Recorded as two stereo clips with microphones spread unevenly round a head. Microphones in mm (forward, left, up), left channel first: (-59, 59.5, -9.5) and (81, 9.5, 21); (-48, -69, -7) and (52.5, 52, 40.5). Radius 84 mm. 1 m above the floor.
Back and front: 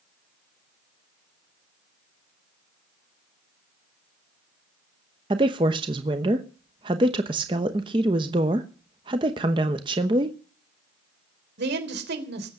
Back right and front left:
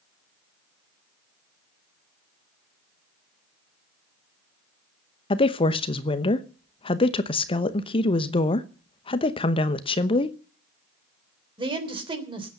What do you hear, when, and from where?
5.3 s a woman speaking: 85° right, 0.9 m
11.6 s a man speaking: 10° right, 3.5 m